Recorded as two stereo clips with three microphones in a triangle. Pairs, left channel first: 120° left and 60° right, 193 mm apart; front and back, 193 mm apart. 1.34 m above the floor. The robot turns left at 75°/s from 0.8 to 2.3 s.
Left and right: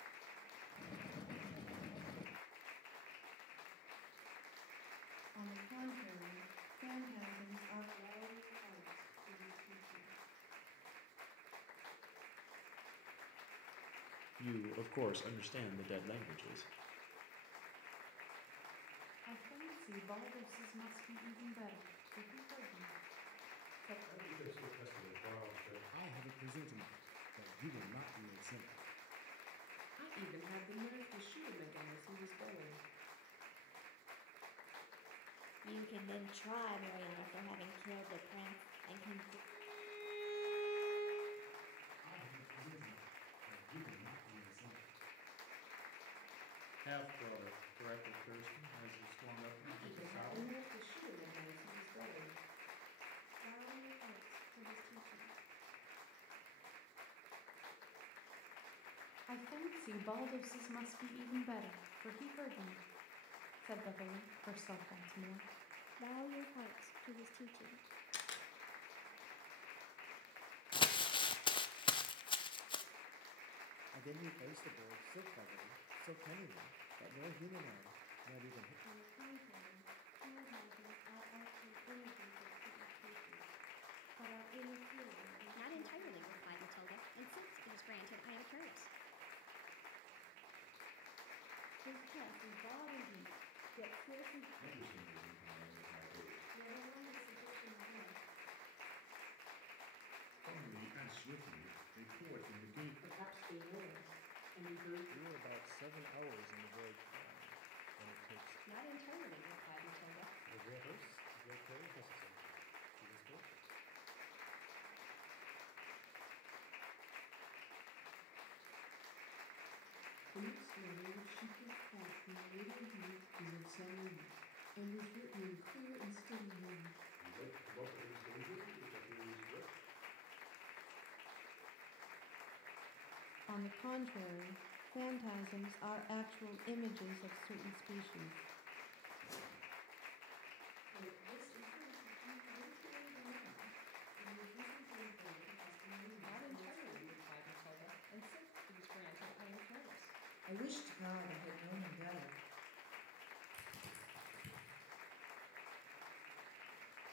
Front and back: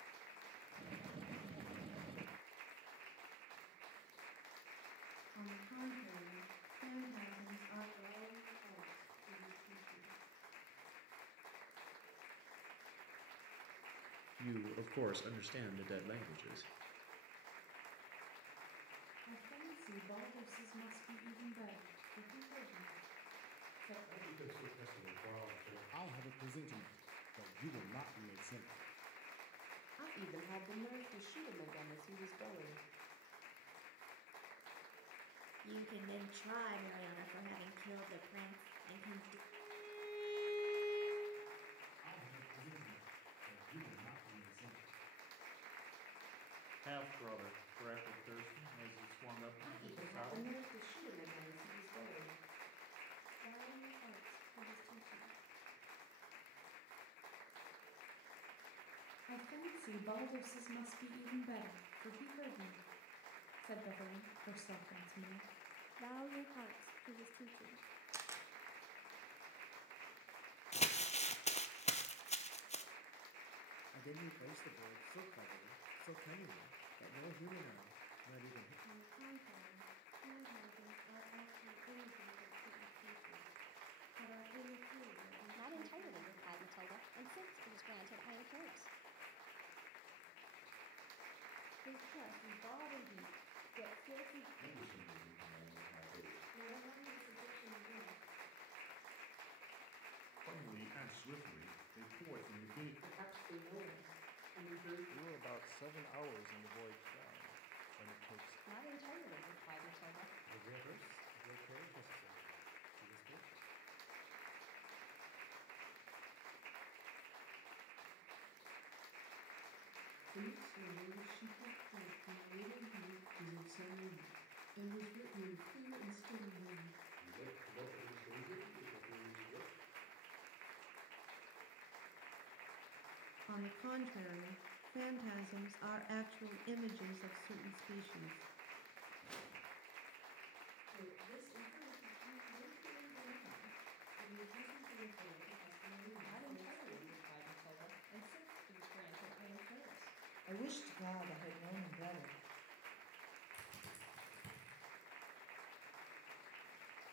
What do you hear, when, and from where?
5.3 s a woman speaking: 10° right, 2.0 m
7.9 s a woman speaking: 165° right, 4 m
14.4 s a man speaking: 165° left, 0.7 m
19.3 s a woman speaking: 35° left, 1.7 m
24.1 s a man speaking: 155° left, 4 m
25.9 s a man speaking: 60° right, 0.8 m
30.0 s a woman speaking: 75° right, 1.3 m
35.6 s a woman speaking: 175° left, 1.1 m
39.5 s a violin: 35° right, 2.0 m
42.0 s a man speaking: 80° left, 4 m
46.9 s a man speaking: 100° left, 1.5 m
49.6 s a woman speaking: 75° right, 2 m
53.4 s a woman speaking: 40° right, 1.5 m
59.3 s a woman speaking: 35° left, 1.3 m
66.0 s a woman speaking: 75° left, 0.5 m
68.1 s a camera shutter: 105° left, 0.6 m
70.7 s crumpling: 50° left, 0.5 m
73.9 s a man speaking: 10° right, 0.7 m
78.8 s a woman speaking: 135° right, 1.8 m
85.5 s a woman speaking: 115° left, 0.6 m
91.8 s a woman speaking: 70° left, 0.9 m
94.6 s a man speaking: 35° right, 3 m
96.5 s a woman speaking: 100° left, 3.5 m
100.4 s a man speaking: 80° right, 1.6 m
103.0 s a woman speaking: 110° right, 3 m
105.1 s a man speaking: 60° right, 0.6 m
108.7 s a woman speaking: 70° left, 1.6 m
110.5 s a man speaking: straight behind, 1.0 m
120.3 s a woman speaking: 170° left, 1.6 m
127.2 s a man speaking: 130° right, 3.5 m
133.5 s a woman speaking: straight behind, 0.7 m
139.2 s a whoosh: 75° left, 0.7 m
140.9 s a woman speaking: 130° left, 5.5 m
146.2 s a woman speaking: 60° left, 1.7 m
150.5 s a woman speaking: 55° right, 1.6 m
153.5 s crushing: 20° right, 3 m